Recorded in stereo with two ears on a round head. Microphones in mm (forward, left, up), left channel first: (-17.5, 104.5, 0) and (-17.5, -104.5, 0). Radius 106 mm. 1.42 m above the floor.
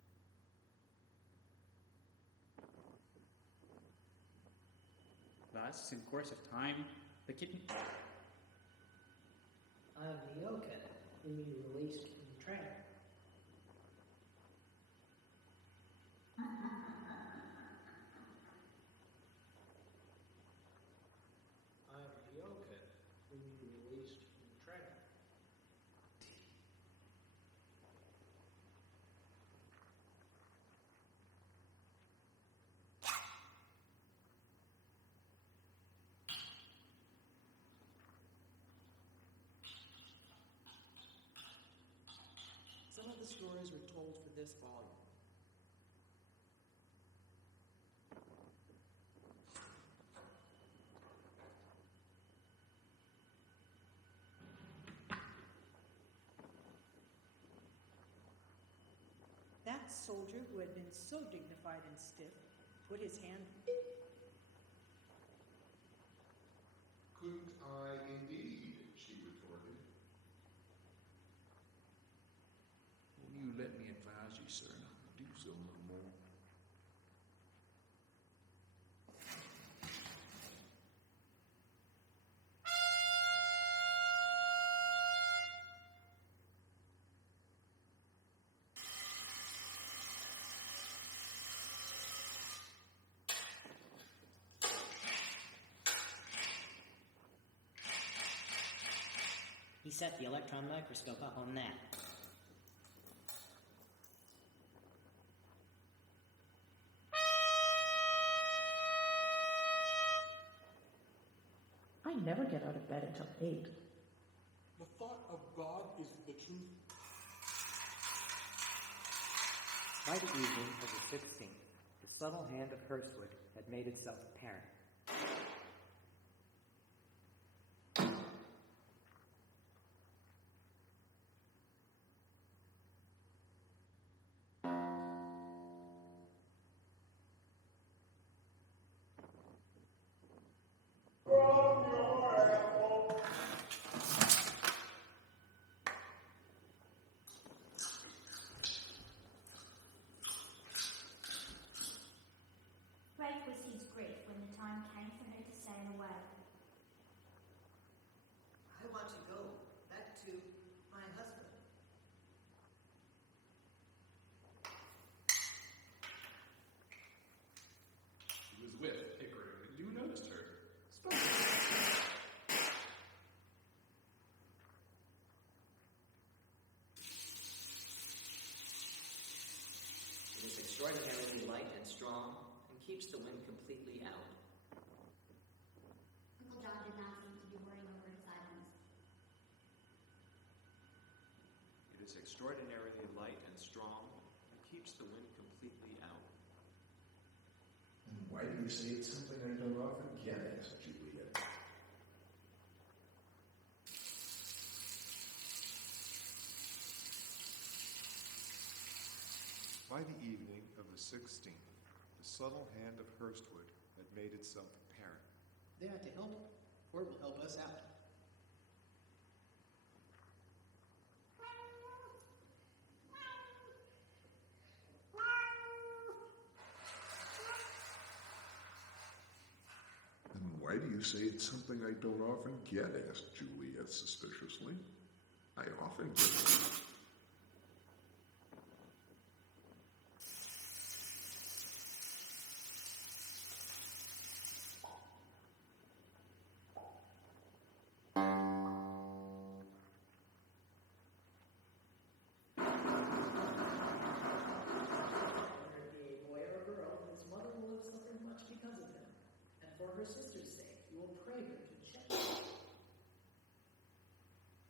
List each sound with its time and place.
5.5 s a man speaking: 40° left (ahead or behind), 0.5 m
7.7 s a gunshot: 30° right (ahead or behind), 2.5 m
9.9 s a man speaking: 30° right (ahead or behind), 1.4 m
16.4 s laughter: 55° left (ahead or behind), 2.5 m
21.9 s a man speaking: 5° left (ahead or behind), 1.9 m
26.2 s whispering: 70° left (ahead or behind), 0.6 m
33.0 s a zipper: 65° right (ahead or behind), 0.6 m
36.3 s typing on a keyboard: 10° left (ahead or behind), 5 m
42.9 s a woman speaking: 50° right (ahead or behind), 0.9 m
49.4 s a cupboard door: 45° right (ahead or behind), 1.5 m
54.4 s a drawer: 5° right (ahead or behind), 0.7 m
59.6 s a woman speaking: 30° right (ahead or behind), 0.7 m
63.7 s a cowbell: 25° right (ahead or behind), 1.2 m
67.2 s a man speaking: 5° right (ahead or behind), 4.5 m
73.2 s a man speaking: 45° right (ahead or behind), 0.8 m
79.1 s scissors: 40° right (ahead or behind), 1.5 m
82.6 s a trumpet: 60° right (ahead or behind), 1.9 m
88.8 s sawing: 10° right (ahead or behind), 1.5 m
93.3 s breathing: 25° left (ahead or behind), 1.8 m
94.9 s a camera shutter: 55° left (ahead or behind), 4 m
99.8 s a man speaking: 30° left (ahead or behind), 0.6 m
101.9 s a dropped coin: 15° left (ahead or behind), 1.3 m
107.1 s a trumpet: 5° left (ahead or behind), 0.6 m
112.0 s a woman speaking: 5° left (ahead or behind), 0.6 m
114.8 s a man speaking: 25° left (ahead or behind), 0.8 m
116.9 s a dropped coin: 65° right (ahead or behind), 3.5 m
120.0 s a man speaking: 10° left (ahead or behind), 0.7 m
125.1 s a gunshot: 75° left (ahead or behind), 2 m
128.0 s a door slam: 40° right (ahead or behind), 0.7 m
134.6 s a guitar: 5° left (ahead or behind), 0.8 m
141.3 s a shout: 25° right (ahead or behind), 3 m
143.1 s a squeak: 60° right (ahead or behind), 0.6 m
145.9 s a clap: 50° right (ahead or behind), 0.7 m
147.3 s chewing: 15° left (ahead or behind), 1.9 m
153.2 s a woman speaking: 75° right (ahead or behind), 1.1 m
158.7 s a man speaking: 65° right (ahead or behind), 2.5 m
164.6 s a crack: 55° right (ahead or behind), 3 m
168.5 s a man speaking: 65° right (ahead or behind), 2.0 m
171.1 s a gunshot: 35° left (ahead or behind), 0.8 m
177.0 s a running tap: 45° left (ahead or behind), 2.5 m
180.3 s a man speaking: 55° right (ahead or behind), 1.4 m
186.4 s a woman speaking: 65° left (ahead or behind), 4.5 m
191.9 s a man speaking: 65° left (ahead or behind), 0.7 m
198.1 s a man speaking: 35° right (ahead or behind), 2.5 m
201.3 s tapping: 15° left (ahead or behind), 0.9 m
203.9 s a running tap: 40° right (ahead or behind), 0.9 m
209.9 s a man speaking: 70° right (ahead or behind), 0.5 m
215.8 s a man speaking: 85° right, 1.1 m
221.4 s a cat meowing: 15° right (ahead or behind), 1.0 m
226.6 s crushing: 20° right (ahead or behind), 4.5 m
230.3 s a man speaking: 50° left (ahead or behind), 0.6 m
236.2 s writing: 85° right, 0.6 m
240.2 s frying: 15° left (ahead or behind), 1.9 m
244.8 s a pop: 55° right (ahead or behind), 1.7 m
248.2 s a guitar: 20° right (ahead or behind), 0.8 m
252.6 s knocking: 75° left (ahead or behind), 2 m
255.5 s a man speaking: 40° left (ahead or behind), 1.5 m
262.1 s typing on a keyboard: 50° left (ahead or behind), 1.5 m